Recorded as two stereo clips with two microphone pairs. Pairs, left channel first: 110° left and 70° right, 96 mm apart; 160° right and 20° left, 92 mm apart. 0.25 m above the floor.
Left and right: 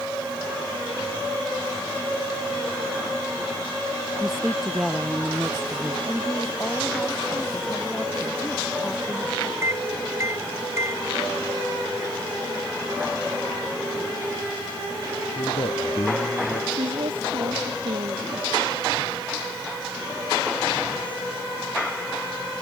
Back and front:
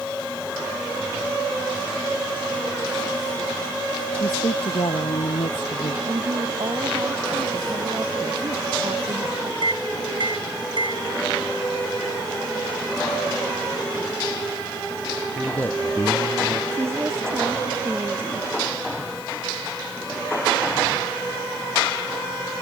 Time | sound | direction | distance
4.2 | a woman speaking | 160° right | ?
6.1 | a woman speaking | 40° left | ?
9.6 | a microwave | 10° right | ?
15.3 | a man speaking | 125° left | ?
16.7 | a woman speaking | 45° right | ?